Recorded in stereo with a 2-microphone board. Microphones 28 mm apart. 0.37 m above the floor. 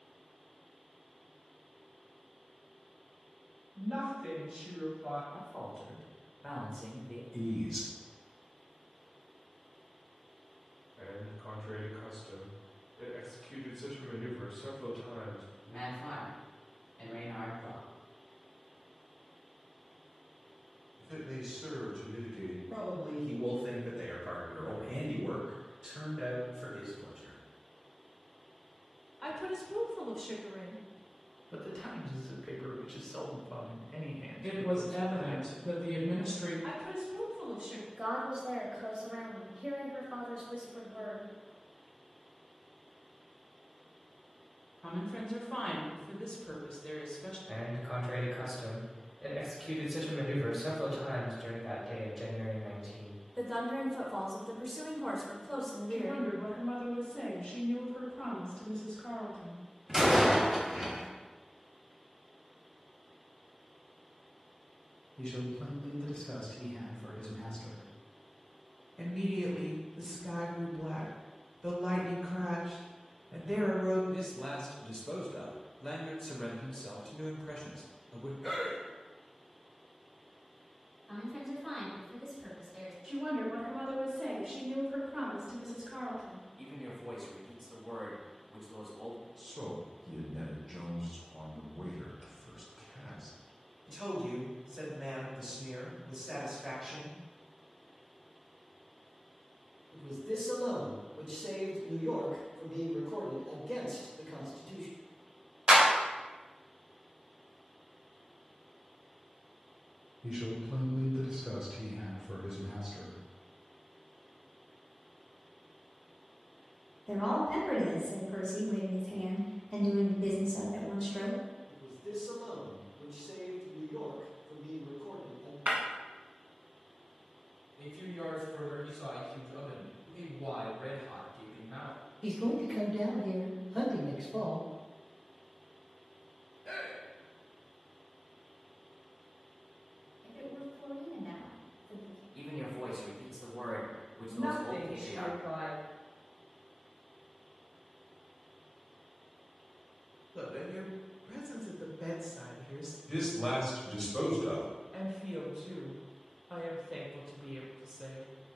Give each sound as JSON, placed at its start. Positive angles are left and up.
{"t": 3.8, "sound": "a woman speaking", "side_deg": -25, "distance_m": 2.0}
{"t": 5.3, "sound": "a man speaking", "side_deg": 10, "distance_m": 0.9}
{"t": 7.3, "sound": "a man speaking", "side_deg": 5, "distance_m": 0.9}
{"t": 11.0, "sound": "a man speaking", "side_deg": 10, "distance_m": 1.2}
{"t": 15.7, "sound": "a man speaking", "side_deg": 40, "distance_m": 2.0}
{"t": 21.0, "sound": "a man speaking", "side_deg": -25, "distance_m": 1.7}
{"t": 22.7, "sound": "a man speaking", "side_deg": -25, "distance_m": 1.0}
{"t": 29.2, "sound": "a woman speaking", "side_deg": 15, "distance_m": 0.8}
{"t": 31.5, "sound": "a man speaking", "side_deg": 15, "distance_m": 0.9}
{"t": 34.4, "sound": "a woman speaking", "side_deg": 25, "distance_m": 1.1}
{"t": 36.6, "sound": "a woman speaking", "side_deg": -40, "distance_m": 1.6}
{"t": 38.0, "sound": "a woman speaking", "side_deg": -40, "distance_m": 1.2}
{"t": 44.8, "sound": "a woman speaking", "side_deg": 40, "distance_m": 1.0}
{"t": 47.5, "sound": "a man speaking", "side_deg": 0, "distance_m": 1.3}
{"t": 53.4, "sound": "a woman speaking", "side_deg": 15, "distance_m": 0.9}
{"t": 55.9, "sound": "a woman speaking", "side_deg": 50, "distance_m": 1.8}
{"t": 59.9, "sound": "a door slam", "side_deg": -20, "distance_m": 1.1}
{"t": 65.2, "sound": "a man speaking", "side_deg": 40, "distance_m": 1.3}
{"t": 69.0, "sound": "a woman speaking", "side_deg": -20, "distance_m": 0.9}
{"t": 74.1, "sound": "a man speaking", "side_deg": 25, "distance_m": 0.9}
{"t": 78.4, "sound": "a man speaking", "side_deg": 15, "distance_m": 0.9}
{"t": 81.1, "sound": "a woman speaking", "side_deg": 0, "distance_m": 1.9}
{"t": 83.0, "sound": "a woman speaking", "side_deg": -30, "distance_m": 1.7}
{"t": 86.6, "sound": "a man speaking", "side_deg": 0, "distance_m": 1.2}
{"t": 89.4, "sound": "a man speaking", "side_deg": 0, "distance_m": 0.8}
{"t": 93.9, "sound": "a man speaking", "side_deg": -15, "distance_m": 1.7}
{"t": 99.9, "sound": "a man speaking", "side_deg": 20, "distance_m": 1.4}
{"t": 105.7, "sound": "a clap", "side_deg": -40, "distance_m": 1.0}
{"t": 110.2, "sound": "a man speaking", "side_deg": -20, "distance_m": 1.0}
{"t": 117.1, "sound": "a woman speaking", "side_deg": 30, "distance_m": 1.2}
{"t": 121.7, "sound": "a man speaking", "side_deg": -25, "distance_m": 1.4}
{"t": 125.7, "sound": "breaking glass", "side_deg": -65, "distance_m": 1.1}
{"t": 127.8, "sound": "a man speaking", "side_deg": 25, "distance_m": 1.9}
{"t": 132.2, "sound": "a man speaking", "side_deg": 15, "distance_m": 1.0}
{"t": 136.7, "sound": "a man speaking", "side_deg": 35, "distance_m": 0.9}
{"t": 140.2, "sound": "a woman speaking", "side_deg": 30, "distance_m": 1.8}
{"t": 142.3, "sound": "a man speaking", "side_deg": -10, "distance_m": 1.1}
{"t": 144.3, "sound": "a woman speaking", "side_deg": -30, "distance_m": 1.6}
{"t": 150.3, "sound": "a woman speaking", "side_deg": -15, "distance_m": 0.9}
{"t": 153.1, "sound": "a man speaking", "side_deg": 25, "distance_m": 1.3}
{"t": 154.9, "sound": "a woman speaking", "side_deg": -25, "distance_m": 1.0}